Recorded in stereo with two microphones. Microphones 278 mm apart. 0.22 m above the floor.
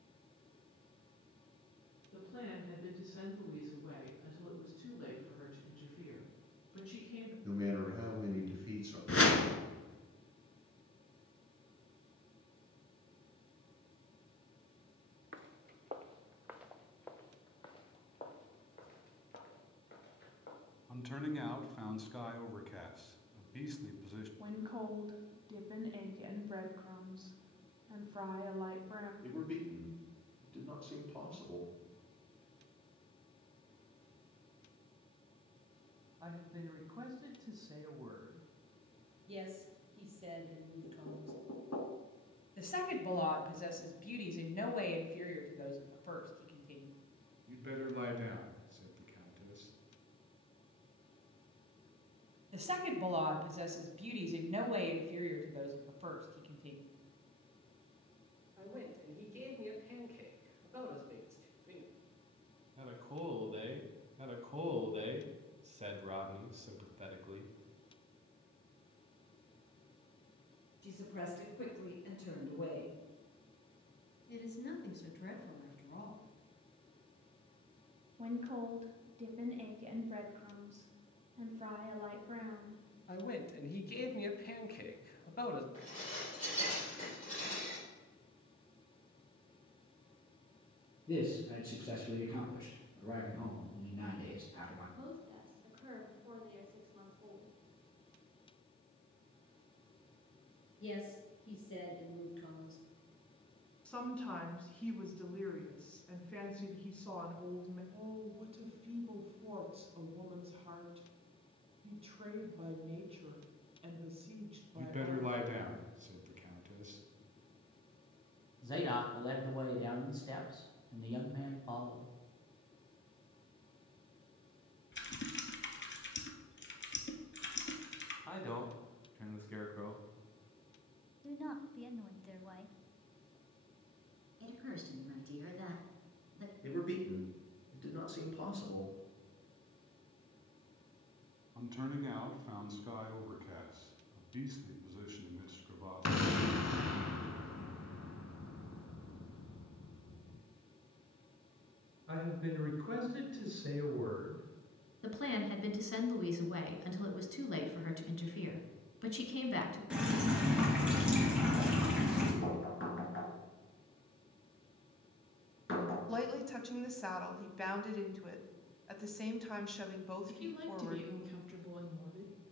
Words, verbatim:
The plan had been to send Louise away until it was too late for her to interfere, but she came... No matter how many defeats are... On turning out, found sky overcast, a beastly position. When cold, dip in egg and breadcrumbs, and fry a light brown. They were beaten. It did not seem possible. I have been requested to say a word. Yes, he said in moved tones. The second ballade possesses beauties in no way inferior to those of the first, he continued. You'd better lie down, said the Countess. The second ballade possesses beauties in no way inferior to those of the first, he continued. I went, and he gave me a pancake, about as big as two fingers. Had a cold, eh? Had a cold, eh? Said Rodney sympathetically. She suppressed it quickly and turned away. It is nothing so dreadful after all. When cold, dip in egg and breadcrumbs, and fry a light brown. I went, and he gave me a pancake, about as big. This I had successfully accomplished, arriving home only nine days after my... Most deaths occur before they are six months old. Yes, he said in moved tones. Sometimes he was delirious and fancied he saw an old man. Oh, what a feeble force a woman's heart, betrayed by nature and besieged by... You'd better lie down, said the Countess. Zadok led the way down the steps, and the young man followed. I don't, returned the Scarecrow. Do not be annoyed, dear wife. It occurs to me, my dear, that... that... They were beaten. It did not seem possible. On turning out, found sky overcast, a beastly position amidst crevasses. I have been requested to say a word. The plan had been to send Louise away until it was too late for her to interfere, but she came back to... Lightly touching the saddle, he bounded into it, at the same time shoving both feet forward. If you like to be uncomfortable and morbid,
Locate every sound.
2.1 s a woman speaking: 65° left (ahead or behind), 4.5 m; by 7.3 s 50° left (ahead or behind), 3 m
7.4 s a man speaking: 10° right (ahead or behind), 4 m
9.1 s a whoosh: 55° left (ahead or behind), 1.1 m
15.3 s footsteps: 45° right (ahead or behind), 1.1 m; by 20.6 s 40° left (ahead or behind), 3 m
20.9 s a man speaking: centre (ahead or behind), 1.2 m
24.4 s a woman speaking: 15° right (ahead or behind), 1.4 m
29.2 s a man speaking: 5° left (ahead or behind), 4 m
36.2 s a man speaking: 15° right (ahead or behind), 1.2 m
39.3 s a woman speaking: 20° right (ahead or behind), 1.3 m
40.8 s knocking: 65° left (ahead or behind), 1.5 m
42.6 s a woman speaking: 30° left (ahead or behind), 1.5 m
47.5 s a man speaking: 45° right (ahead or behind), 2 m
52.5 s a woman speaking: 25° right (ahead or behind), 1.4 m
58.6 s a man speaking: 10° right (ahead or behind), 3.5 m
62.8 s a man speaking: 25° right (ahead or behind), 1.2 m
64.2 s a man speaking: 25° right (ahead or behind), 1.1 m
70.8 s a woman speaking: 40° left (ahead or behind), 5 m
74.3 s a woman speaking: 35° left (ahead or behind), 1.7 m
78.2 s a woman speaking: 25° right (ahead or behind), 1.1 m
83.1 s a man speaking: 35° left (ahead or behind), 1.1 m
85.7 s dishes clattering: 25° left (ahead or behind), 5 m
91.1 s a man speaking: 15° left (ahead or behind), 3.5 m
94.9 s a woman speaking: 20° right (ahead or behind), 2.5 m
100.8 s a woman speaking: 50° left (ahead or behind), 4.5 m
103.8 s a woman speaking: 5° left (ahead or behind), 2.5 m
107.9 s a woman speaking: 20° right (ahead or behind), 2.5 m
114.8 s a man speaking: 25° right (ahead or behind), 1.7 m
118.6 s a man speaking: 15° left (ahead or behind), 1.6 m
124.9 s typing on a keyboard: 40° left (ahead or behind), 1.2 m
128.3 s a man speaking: 5° left (ahead or behind), 2 m
131.2 s a woman speaking: centre (ahead or behind), 1.1 m
134.4 s a woman speaking: 50° right (ahead or behind), 2.5 m
136.6 s a man speaking: 45° left (ahead or behind), 3.5 m
141.6 s a man speaking: 15° right (ahead or behind), 1.6 m
146.1 s an explosion: 65° left (ahead or behind), 1.3 m
152.1 s a man speaking: 45° right (ahead or behind), 3.5 m
155.0 s a woman speaking: 50° left (ahead or behind), 1.6 m
159.9 s dripping: 5° right (ahead or behind), 3 m
162.4 s knocking: 45° left (ahead or behind), 3 m
166.1 s a woman speaking: centre (ahead or behind), 1.2 m
170.3 s a woman speaking: centre (ahead or behind), 3 m